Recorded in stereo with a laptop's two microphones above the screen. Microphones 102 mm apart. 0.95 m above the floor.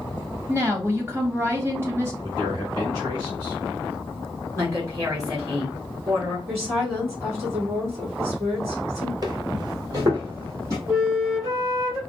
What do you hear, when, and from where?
0.5 s a woman speaking: 25° right (ahead or behind), 0.9 m
2.2 s a man speaking: 45° right (ahead or behind), 2.0 m
4.5 s a woman speaking: 30° right (ahead or behind), 2.5 m
6.5 s a woman speaking: 30° right (ahead or behind), 2.5 m
9.2 s footsteps: 40° right (ahead or behind), 1.1 m; by 10.8 s 35° right (ahead or behind), 2 m
10.9 s a flute: 35° right (ahead or behind), 2.5 m